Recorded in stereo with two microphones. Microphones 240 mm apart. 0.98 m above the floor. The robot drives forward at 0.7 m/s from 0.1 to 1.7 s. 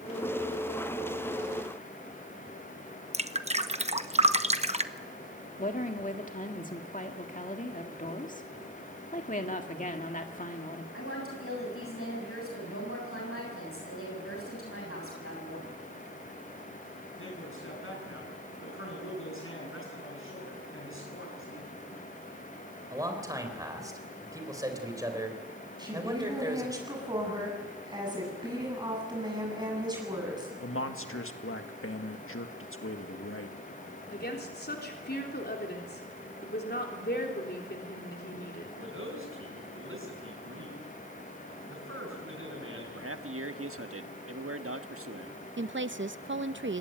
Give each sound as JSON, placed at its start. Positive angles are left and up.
{"t": 3.1, "sound": "dripping", "side_deg": -25, "distance_m": 0.9}
{"t": 5.6, "sound": "a woman speaking", "side_deg": 35, "distance_m": 1.8}
{"t": 10.9, "sound": "a woman speaking", "side_deg": 65, "distance_m": 8.5}
{"t": 17.2, "sound": "a man speaking", "side_deg": 60, "distance_m": 9.5}
{"t": 22.9, "sound": "a man speaking", "side_deg": -15, "distance_m": 4.0}
{"t": 25.8, "sound": "a woman speaking", "side_deg": -15, "distance_m": 8.5}
{"t": 30.6, "sound": "a man speaking", "side_deg": 60, "distance_m": 1.7}
{"t": 34.1, "sound": "a woman speaking", "side_deg": 45, "distance_m": 3.5}
{"t": 38.8, "sound": "a man speaking", "side_deg": -60, "distance_m": 8.5}
{"t": 43.0, "sound": "a man speaking", "side_deg": -65, "distance_m": 1.2}
{"t": 45.6, "sound": "a woman speaking", "side_deg": -50, "distance_m": 0.7}